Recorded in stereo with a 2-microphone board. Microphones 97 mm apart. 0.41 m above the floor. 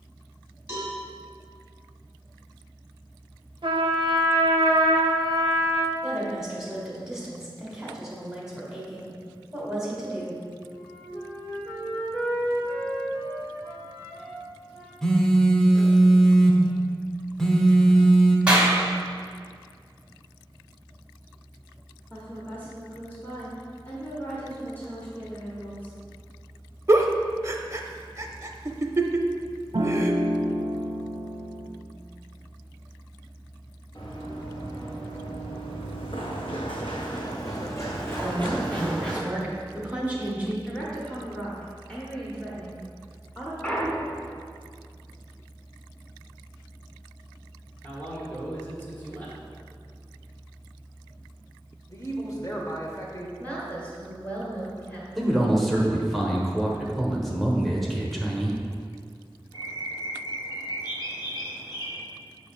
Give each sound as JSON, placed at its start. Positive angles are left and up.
{"t": 0.7, "sound": "a cowbell", "side_deg": -10, "distance_m": 2.5}
{"t": 3.6, "sound": "a trumpet", "side_deg": -60, "distance_m": 0.6}
{"t": 6.0, "sound": "a woman speaking", "side_deg": -5, "distance_m": 1.8}
{"t": 10.6, "sound": "a flute", "side_deg": 20, "distance_m": 1.3}
{"t": 15.0, "sound": "a phone buzzing", "side_deg": 5, "distance_m": 0.6}
{"t": 18.5, "sound": "a clap", "side_deg": -15, "distance_m": 1.3}
{"t": 22.1, "sound": "a woman speaking", "side_deg": 20, "distance_m": 1.1}
{"t": 26.9, "sound": "a giggle", "side_deg": -35, "distance_m": 0.5}
{"t": 29.7, "sound": "a piano", "side_deg": -70, "distance_m": 0.5}
{"t": 34.0, "sound": "running footsteps", "side_deg": 60, "distance_m": 2.0}
{"t": 38.2, "sound": "a woman speaking", "side_deg": -15, "distance_m": 1.2}
{"t": 40.7, "sound": "a woman speaking", "side_deg": 10, "distance_m": 1.0}
{"t": 43.6, "sound": "a clunk", "side_deg": 10, "distance_m": 0.8}
{"t": 47.8, "sound": "a man speaking", "side_deg": 20, "distance_m": 1.4}
{"t": 51.9, "sound": "a man speaking", "side_deg": 35, "distance_m": 1.0}
{"t": 53.4, "sound": "a woman speaking", "side_deg": 20, "distance_m": 1.9}
{"t": 55.1, "sound": "a man speaking", "side_deg": 0, "distance_m": 1.1}
{"t": 59.5, "sound": "a bird", "side_deg": 55, "distance_m": 1.6}